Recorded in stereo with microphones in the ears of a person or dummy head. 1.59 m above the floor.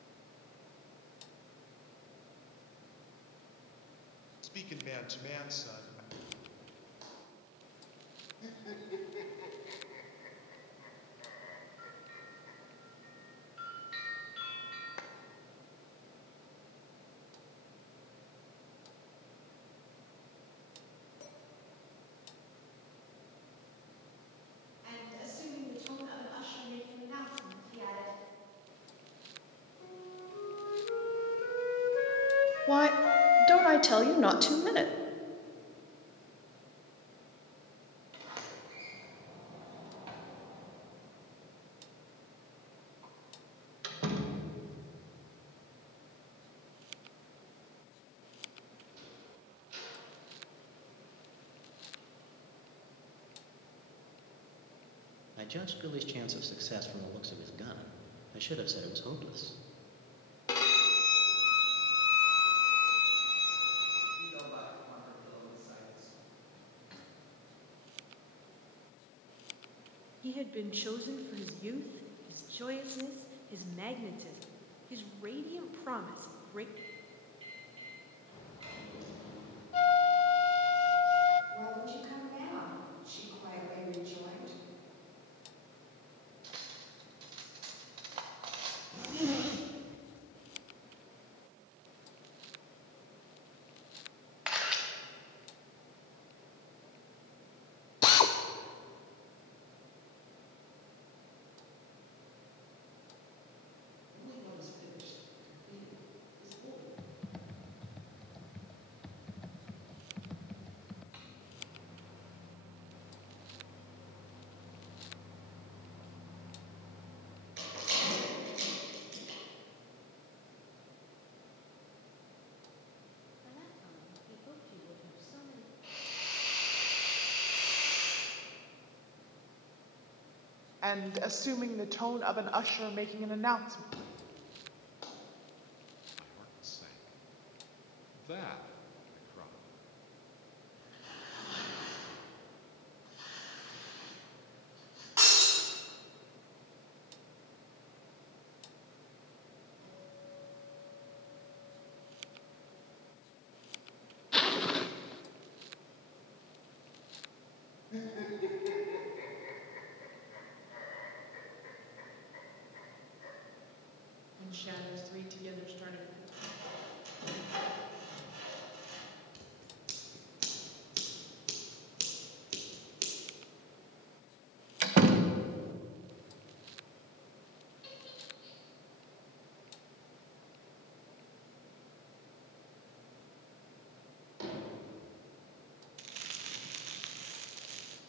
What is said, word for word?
Speaking man to man, son. And assuming the tone of an usher making an announcement, he added, "Why, don't I tell you not two minute?" I judged Billy's chance of success from the looks of his gun. I should have said it was hopeless. He had been chosen for his youth, his joyousness, his magnetism, his radiant promise of great... "Why don't you come down?" she quietly rejoined. Only what is finished, completed, is whole. By that time, he hoped he would have so many... And assuming the tone of an usher making an announcement. My heart sank. That, I cried. And shadows three together started...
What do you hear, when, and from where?
4.4 s a man speaking: 60° left (ahead or behind), 1.1 m; by 6.0 s 15° left (ahead or behind), 1.6 m
6.1 s an explosion: 55° right (ahead or behind), 3.5 m
8.4 s laughter: 25° left (ahead or behind), 2.0 m
11.8 s a bell: centre (ahead or behind), 3.5 m
15.0 s a clap: 40° left (ahead or behind), 0.9 m
21.2 s a clink: 70° left (ahead or behind), 2.5 m
24.8 s a woman speaking: 80° right, 4.5 m
29.8 s a flute: 80° left, 3 m
32.7 s a woman speaking: 5° left (ahead or behind), 1.0 m
38.1 s a sliding door: 30° right (ahead or behind), 1.7 m
43.8 s a door slam: 75° right (ahead or behind), 1.5 m
48.9 s a sliding door: 55° right (ahead or behind), 6 m
55.4 s a man speaking: 55° right (ahead or behind), 1.1 m
60.5 s a violin: 25° left (ahead or behind), 1.6 m
64.2 s a man speaking: 80° right, 2.5 m
66.5 s a drawer: 5° right (ahead or behind), 3.5 m
70.2 s a woman speaking: 10° right (ahead or behind), 0.9 m
76.8 s a microwave: 35° right (ahead or behind), 3 m
78.3 s footsteps: 15° left (ahead or behind), 3.5 m; by 79.6 s 25° left (ahead or behind), 4 m
79.7 s a flute: 40° left (ahead or behind), 0.6 m
81.5 s a woman speaking: 75° right (ahead or behind), 5 m
86.4 s cutlery clinking: 25° right (ahead or behind), 0.8 m
88.9 s a zipper: 10° right (ahead or behind), 0.7 m
94.5 s a camera shutter: 5° right (ahead or behind), 1.4 m
98.0 s a drill: 25° left (ahead or behind), 0.5 m
104.1 s a man speaking: 40° right (ahead or behind), 4.5 m
107.0 s typing on a keyboard: 5° left (ahead or behind), 0.6 m
111.1 s a microwave: 10° right (ahead or behind), 1.9 m
117.6 s a rattle: 70° right (ahead or behind), 6 m
123.4 s a woman speaking: 15° left (ahead or behind), 1.2 m
125.8 s a hiss: 5° left (ahead or behind), 6 m
130.8 s a woman speaking: 15° right (ahead or behind), 0.6 m
133.9 s an explosion: 20° left (ahead or behind), 1.8 m
136.2 s a man speaking: 45° left (ahead or behind), 0.7 m
140.8 s tearing paper: 25° left (ahead or behind), 4.5 m
145.2 s breaking glass: 15° right (ahead or behind), 4.5 m
149.8 s a guitar: 65° right (ahead or behind), 5.5 m
154.3 s a zipper: centre (ahead or behind), 0.6 m
157.9 s laughter: 40° left (ahead or behind), 3 m
164.4 s a woman speaking: 75° right (ahead or behind), 2 m
166.3 s sawing: 80° right, 2.5 m
169.3 s scissors: 50° right (ahead or behind), 1.6 m
174.8 s a door slam: 45° right (ahead or behind), 0.7 m
177.8 s a giggle: centre (ahead or behind), 4.5 m
184.4 s hammering: 80° right, 5 m
186.0 s crumpling: 40° right (ahead or behind), 0.6 m